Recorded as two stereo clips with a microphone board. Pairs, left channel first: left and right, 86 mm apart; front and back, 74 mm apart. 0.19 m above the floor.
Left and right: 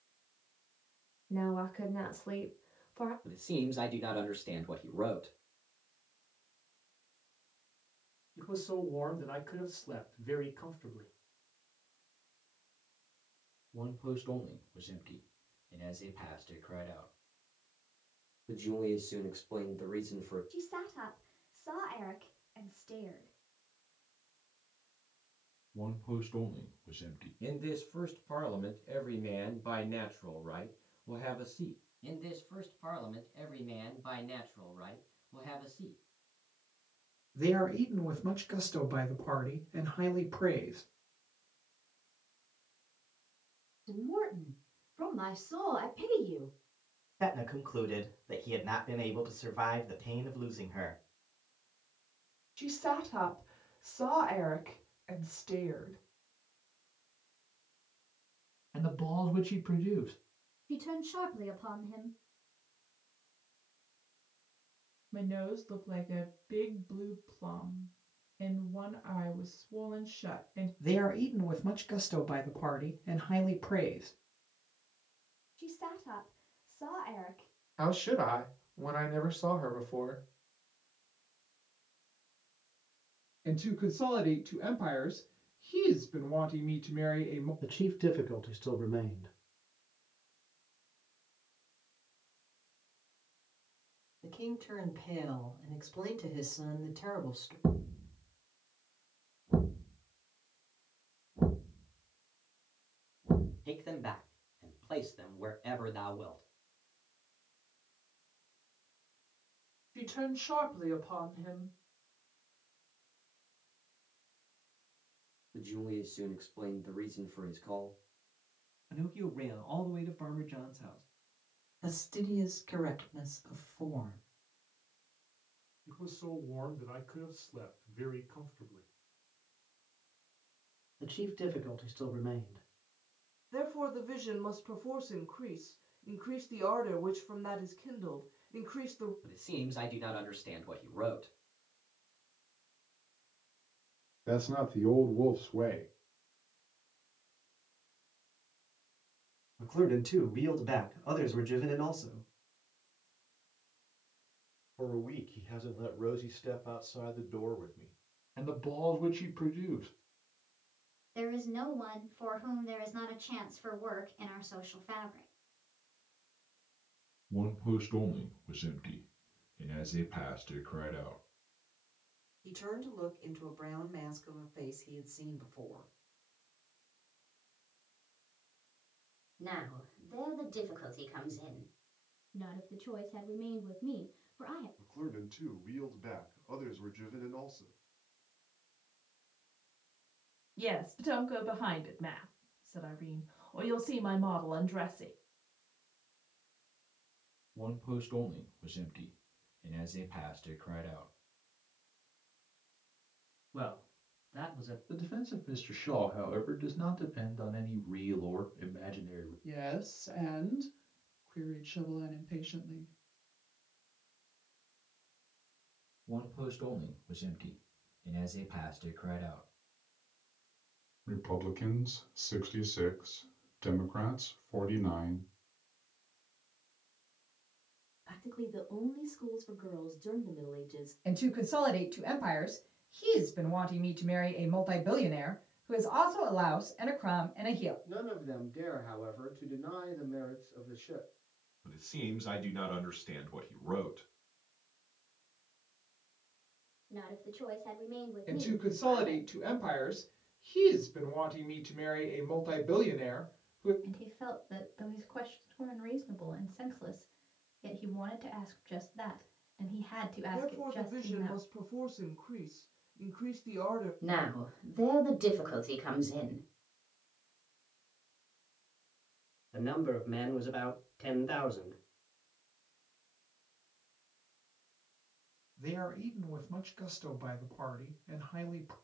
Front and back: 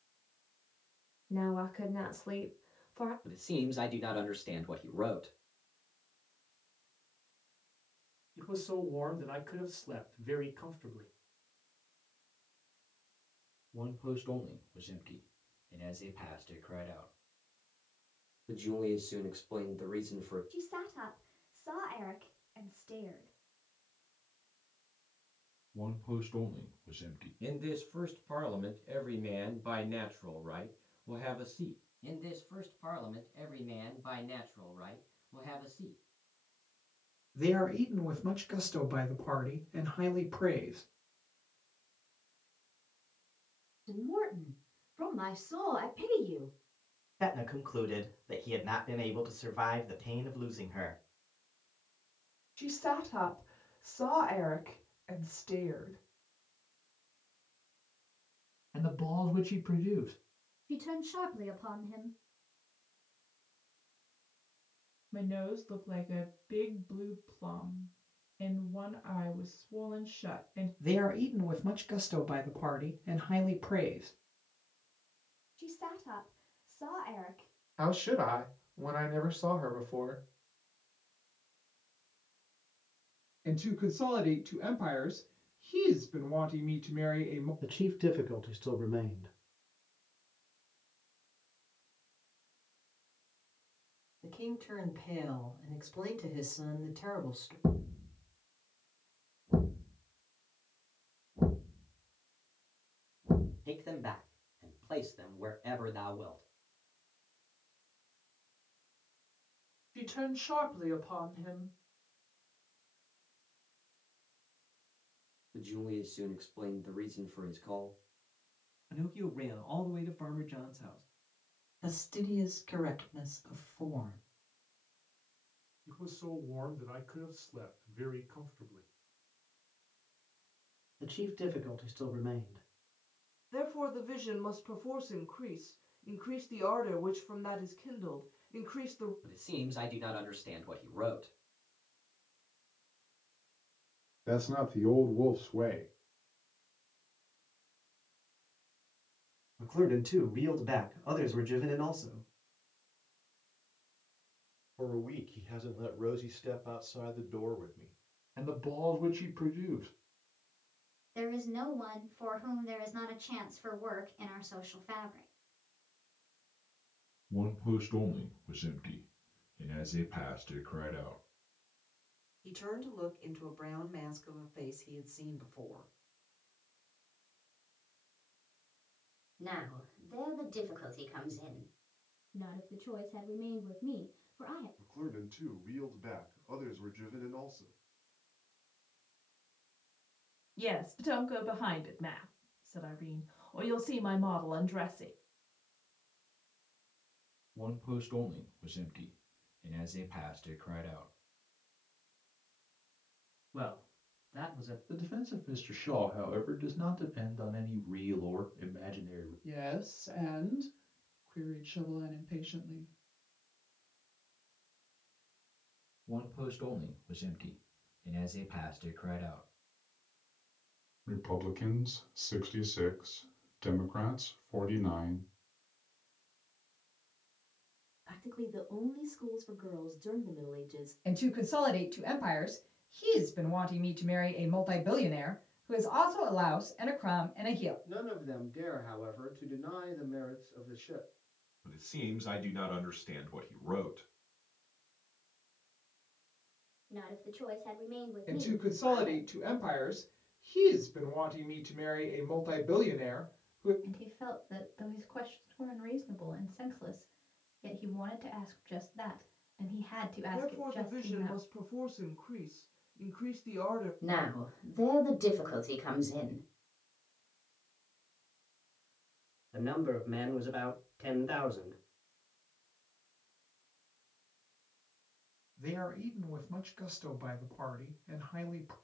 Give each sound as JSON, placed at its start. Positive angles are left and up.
{"t": 1.3, "sound": "a woman speaking", "azimuth_deg": 60, "distance_m": 1.0}
{"t": 3.2, "sound": "a man speaking", "azimuth_deg": -95, "distance_m": 1.2}
{"t": 8.4, "sound": "a man speaking", "azimuth_deg": 90, "distance_m": 1.2}
{"t": 13.7, "sound": "a man speaking", "azimuth_deg": -40, "distance_m": 1.9}
{"t": 18.5, "sound": "a man speaking", "azimuth_deg": -100, "distance_m": 1.8}
{"t": 20.5, "sound": "a woman speaking", "azimuth_deg": -170, "distance_m": 1.2}
{"t": 25.7, "sound": "a man speaking", "azimuth_deg": 50, "distance_m": 1.2}
{"t": 27.4, "sound": "a man speaking", "azimuth_deg": 125, "distance_m": 1.4}
{"t": 32.0, "sound": "a man speaking", "azimuth_deg": 15, "distance_m": 1.8}
{"t": 37.4, "sound": "a man speaking", "azimuth_deg": -95, "distance_m": 1.9}
{"t": 43.9, "sound": "a woman speaking", "azimuth_deg": -145, "distance_m": 1.9}
{"t": 47.2, "sound": "a man speaking", "azimuth_deg": -110, "distance_m": 1.8}
{"t": 52.6, "sound": "a woman speaking", "azimuth_deg": -20, "distance_m": 1.6}
{"t": 58.7, "sound": "a man speaking", "azimuth_deg": 10, "distance_m": 1.5}
{"t": 60.7, "sound": "a woman speaking", "azimuth_deg": -135, "distance_m": 1.9}
{"t": 65.1, "sound": "a woman speaking", "azimuth_deg": -60, "distance_m": 2.0}
{"t": 70.8, "sound": "a man speaking", "azimuth_deg": 145, "distance_m": 1.7}
{"t": 75.6, "sound": "a woman speaking", "azimuth_deg": 45, "distance_m": 1.3}
{"t": 77.8, "sound": "a man speaking", "azimuth_deg": -170, "distance_m": 1.0}
{"t": 83.5, "sound": "a woman speaking", "azimuth_deg": -110, "distance_m": 1.5}
{"t": 87.6, "sound": "a man speaking", "azimuth_deg": 130, "distance_m": 1.6}
{"t": 94.2, "sound": "a woman speaking", "azimuth_deg": -50, "distance_m": 1.8}
{"t": 97.6, "sound": "a thud", "azimuth_deg": -155, "distance_m": 0.6}
{"t": 103.7, "sound": "a man speaking", "azimuth_deg": -165, "distance_m": 1.5}
{"t": 110.0, "sound": "a woman speaking", "azimuth_deg": -75, "distance_m": 1.9}
{"t": 115.5, "sound": "a man speaking", "azimuth_deg": -110, "distance_m": 1.1}
{"t": 118.9, "sound": "a man speaking", "azimuth_deg": -55, "distance_m": 1.0}
{"t": 121.8, "sound": "a woman speaking", "azimuth_deg": -55, "distance_m": 1.6}
{"t": 125.9, "sound": "a man speaking", "azimuth_deg": -145, "distance_m": 1.6}
{"t": 131.0, "sound": "a man speaking", "azimuth_deg": -140, "distance_m": 1.3}
{"t": 133.5, "sound": "a woman speaking", "azimuth_deg": -65, "distance_m": 2.0}
{"t": 139.2, "sound": "a man speaking", "azimuth_deg": -145, "distance_m": 1.8}
{"t": 144.3, "sound": "a man speaking", "azimuth_deg": -65, "distance_m": 1.3}
{"t": 149.6, "sound": "a man speaking", "azimuth_deg": -170, "distance_m": 1.6}
{"t": 154.8, "sound": "a man speaking", "azimuth_deg": 115, "distance_m": 1.1}
{"t": 158.4, "sound": "a man speaking", "azimuth_deg": 160, "distance_m": 1.3}
{"t": 161.2, "sound": "a woman speaking", "azimuth_deg": -130, "distance_m": 1.6}
{"t": 167.3, "sound": "a man speaking", "azimuth_deg": 25, "distance_m": 1.7}
{"t": 172.4, "sound": "a woman speaking", "azimuth_deg": -65, "distance_m": 1.8}
{"t": 179.4, "sound": "a woman speaking", "azimuth_deg": -75, "distance_m": 1.9}
{"t": 182.3, "sound": "a woman speaking", "azimuth_deg": 10, "distance_m": 1.8}
{"t": 184.8, "sound": "a man speaking", "azimuth_deg": -160, "distance_m": 1.2}
{"t": 190.6, "sound": "a woman speaking", "azimuth_deg": -45, "distance_m": 1.1}
{"t": 197.6, "sound": "a man speaking", "azimuth_deg": -120, "distance_m": 1.3}
{"t": 203.5, "sound": "a man speaking", "azimuth_deg": -140, "distance_m": 2.0}
{"t": 204.9, "sound": "a man speaking", "azimuth_deg": -145, "distance_m": 1.5}
{"t": 209.4, "sound": "a woman speaking", "azimuth_deg": 180, "distance_m": 1.1}
{"t": 216.1, "sound": "a man speaking", "azimuth_deg": -65, "distance_m": 1.6}
{"t": 221.1, "sound": "a man speaking", "azimuth_deg": -85, "distance_m": 1.8}
{"t": 228.1, "sound": "a woman speaking", "azimuth_deg": 135, "distance_m": 1.0}
{"t": 231.1, "sound": "a woman speaking", "azimuth_deg": -40, "distance_m": 1.1}
{"t": 237.8, "sound": "a man speaking", "azimuth_deg": -55, "distance_m": 1.8}
{"t": 241.6, "sound": "a man speaking", "azimuth_deg": -25, "distance_m": 1.5}
{"t": 246.9, "sound": "a woman speaking", "azimuth_deg": -80, "distance_m": 1.8}
{"t": 248.3, "sound": "a woman speaking", "azimuth_deg": 10, "distance_m": 1.4}
{"t": 253.8, "sound": "a woman speaking", "azimuth_deg": 10, "distance_m": 1.1}
{"t": 260.3, "sound": "a woman speaking", "azimuth_deg": -70, "distance_m": 1.7}
{"t": 264.0, "sound": "a woman speaking", "azimuth_deg": -15, "distance_m": 1.3}
{"t": 269.5, "sound": "a man speaking", "azimuth_deg": 165, "distance_m": 1.2}
{"t": 275.6, "sound": "a man speaking", "azimuth_deg": -120, "distance_m": 1.6}